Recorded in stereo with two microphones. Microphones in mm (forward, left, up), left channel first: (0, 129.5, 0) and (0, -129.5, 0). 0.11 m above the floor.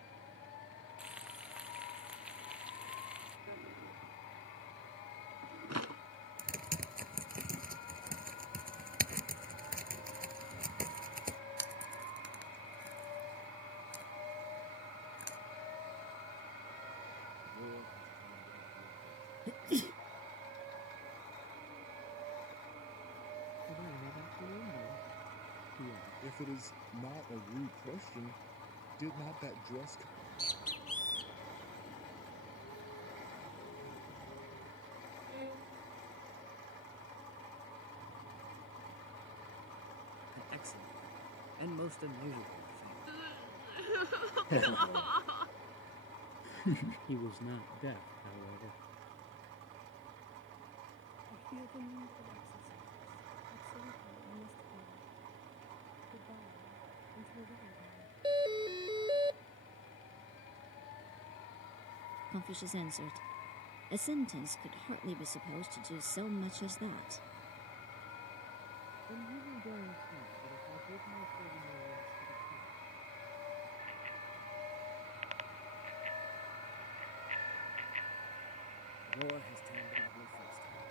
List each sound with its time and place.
1.0 s frying: 5° right (ahead or behind)
3.5 s a drawer: 75° right (ahead or behind)
6.4 s typing on a keyboard: 35° right (ahead or behind)
11.6 s chewing: 45° right (ahead or behind)
17.4 s a man speaking: 75° right (ahead or behind)
19.5 s a sneeze: 30° right (ahead or behind)
23.7 s a man speaking: 40° left (ahead or behind)
26.2 s a man speaking: 10° left (ahead or behind)
30.2 s a bird: 65° left (ahead or behind)
35.3 s a violin: 40° right (ahead or behind)
40.4 s a man speaking: 75° right (ahead or behind)
43.1 s crying: 75° right (ahead or behind)
44.5 s laughter: 50° left (ahead or behind)
47.1 s a man speaking: 50° left (ahead or behind)
51.3 s a woman speaking: 25° right (ahead or behind)
58.2 s a doorbell: 20° right (ahead or behind)
62.3 s a woman speaking: 25° right (ahead or behind)
69.1 s a woman speaking: 35° right (ahead or behind)
73.8 s a bicycle bell: 25° right (ahead or behind)
79.1 s a man speaking: 45° left (ahead or behind)